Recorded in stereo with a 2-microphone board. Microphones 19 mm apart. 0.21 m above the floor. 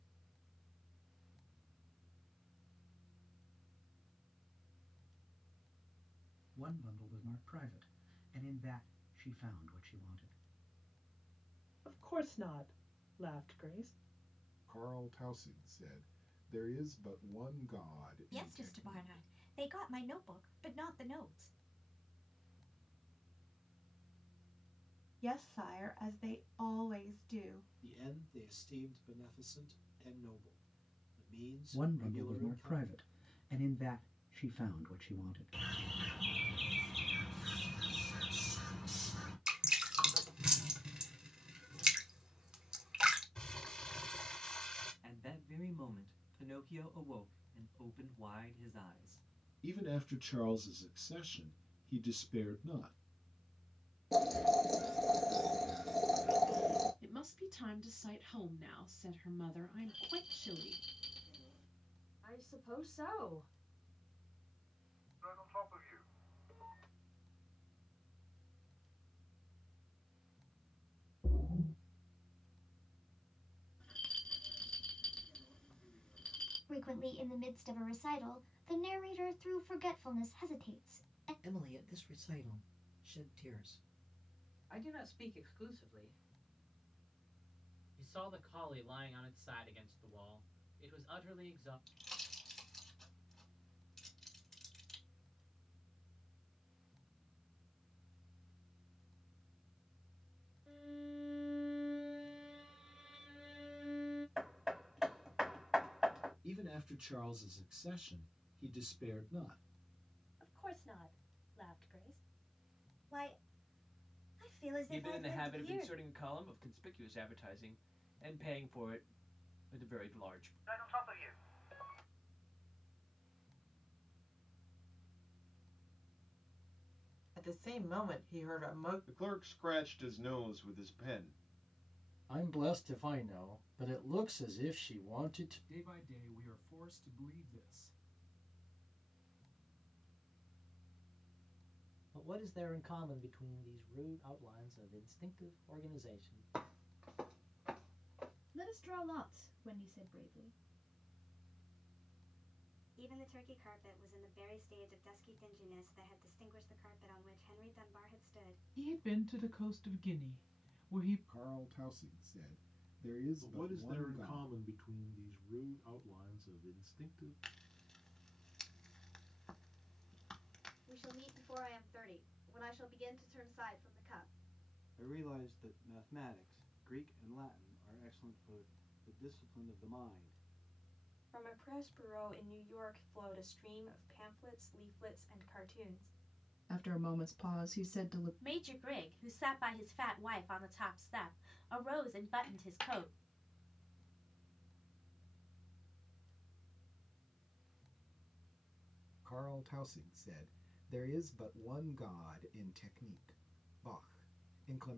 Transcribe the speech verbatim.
One bundle was marked private, and in that she found what she wanted. Of course not, laughed Grace. Carl Towson said, there is but one God. Yes, Mister Barnard. They got my notebook, but not the notes. Yes, sire, as they always do. The end they esteemed beneficent and noble. The means one bundle was marked private, and in that she found what she wanted. At that very moment, Pinocchio awoke and opened wide his eyes. Even after Charles's accession, he despaired not. It must be time to sight home now, said her mother. I am quite chilly. I suppose so. Right on top of you. Frequently in the midst of a recital, the narrator through forgetfulness hesitates. Emily at this recital shed tears. I do not speak exclusively. He saw the collie lying on its side against the wall. It was utterly exhausted. Even after Charles's accession, he despaired not. Of course not, laughed Grace. Why, I feel as if He'd been in the habit of inserting a column of conspicuous advertising and paying for it with a very large... Right on top of you. At the same moment, he heard a mo... The clerk scratched his nose with his pen. I'm blessed if I know, but it looks as if she wanted to... Day by day, we are forced to believe this. But what is there in common between these rude outlines of instinctive organization? Let us draw lots, Wendy said bravely. Even the turkey carpet was in the very stage of dusky dinginess that had distinguished the carpet on which Henry Dunbar had stood. He had been to the coast of Guinea, where he... Carl Towson said, there is but, but what is there in God. common between these rude outlines of instinctive... We shall meet before I am thirty, when I shall begin to turn aside from the cup. I realize that mathematics, Greek and Latin, are excellent for the discipline of the mind. From a press bureau in New York flowed a stream of pamphlets, leaflets, and cartoons. After a moment's pause, he said to Lu- Major Brigg, who sat by his fat wife on the top step, arose and buttoned his coat. Carl Towson said, there is but one God in technique, Bach. In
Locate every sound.
6.5 s a man speaking: 50° right (ahead or behind), 2.5 m
11.8 s a woman speaking: 5° left (ahead or behind), 1.4 m
14.7 s a man speaking: 20° right (ahead or behind), 1.4 m
18.3 s a woman speaking: 15° right (ahead or behind), 1.1 m
25.2 s a woman speaking: 15° left (ahead or behind), 1.1 m
27.8 s a man speaking: 20° left (ahead or behind), 1.4 m
31.7 s a man speaking: 40° left (ahead or behind), 1.3 m
35.5 s a bird: centre (ahead or behind), 1.3 m
39.5 s dripping: 50° right (ahead or behind), 0.7 m
43.4 s crumpling: 45° left (ahead or behind), 0.9 m
45.0 s a man speaking: 30° right (ahead or behind), 1.8 m
49.6 s a man speaking: 5° right (ahead or behind), 1.1 m
54.1 s boiling: centre (ahead or behind), 0.8 m
57.0 s a woman speaking: 35° right (ahead or behind), 1.8 m
59.8 s a rattle: 30° right (ahead or behind), 1.0 m
62.2 s a woman speaking: 20° left (ahead or behind), 1.2 m
65.2 s a man speaking: 50° right (ahead or behind), 1.7 m
71.2 s a splash: 40° left (ahead or behind), 0.6 m
73.8 s a rattle: 65° left (ahead or behind), 0.5 m
76.7 s a woman speaking: 35° left (ahead or behind), 1.4 m
81.4 s a man speaking: 45° right (ahead or behind), 2 m
84.7 s a man speaking: 15° left (ahead or behind), 1.6 m
88.0 s a man speaking: 45° right (ahead or behind), 2.5 m
91.9 s a pop: 15° left (ahead or behind), 1.5 m
100.7 s a violin: 35° right (ahead or behind), 0.6 m
104.4 s hammering: 25° right (ahead or behind), 1.4 m
106.4 s a man speaking: 45° right (ahead or behind), 2.5 m
110.4 s a woman speaking: 25° left (ahead or behind), 1.2 m
113.1 s a woman speaking: 10° right (ahead or behind), 1.0 m
114.9 s a man speaking: 5° right (ahead or behind), 1.0 m
120.7 s a man speaking: 15° left (ahead or behind), 1.0 m
127.4 s a woman speaking: 20° right (ahead or behind), 1.0 m
129.1 s a man speaking: 10° right (ahead or behind), 1.0 m
132.3 s a man speaking: 35° right (ahead or behind), 1.1 m
135.7 s a man speaking: 25° right (ahead or behind), 2 m
142.1 s a man speaking: 30° right (ahead or behind), 1.1 m
146.5 s footsteps: 75° right (ahead or behind), 0.6 m; by 148.3 s 45° right (ahead or behind), 1.8 m
148.5 s a woman speaking: 55° right (ahead or behind), 2 m
153.0 s a woman speaking: 45° right (ahead or behind), 2.5 m
158.8 s a woman speaking: 25° right (ahead or behind), 1.5 m
161.3 s a man speaking: 60° right (ahead or behind), 1.9 m
163.4 s a man speaking: 50° right (ahead or behind), 2 m
167.4 s tearing paper: 25° left (ahead or behind), 0.5 m
170.9 s a woman speaking: 55° right (ahead or behind), 2 m
175.0 s a man speaking: 30° left (ahead or behind), 1.1 m
181.3 s a woman speaking: 35° left (ahead or behind), 1.1 m
186.7 s a woman speaking: 35° left (ahead or behind), 1.4 m
188.4 s a woman speaking: 25° right (ahead or behind), 1.0 m
192.4 s a dropped coin: 85° left, 0.7 m
199.2 s a man speaking: 25° right (ahead or behind), 1.1 m